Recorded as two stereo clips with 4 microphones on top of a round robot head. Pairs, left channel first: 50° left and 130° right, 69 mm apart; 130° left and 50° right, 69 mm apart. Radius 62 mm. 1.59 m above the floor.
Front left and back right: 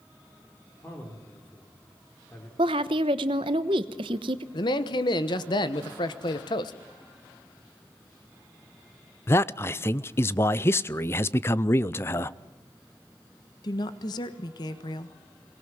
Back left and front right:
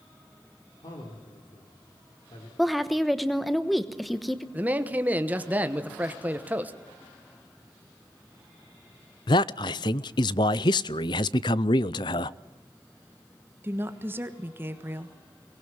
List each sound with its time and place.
0.8 s a man speaking: 110° left, 4 m
2.6 s a woman speaking: 140° right, 1.0 m
4.5 s a man speaking: 20° left, 1.2 m
9.3 s a man speaking: 105° left, 0.5 m
13.6 s a woman speaking: 15° left, 1.3 m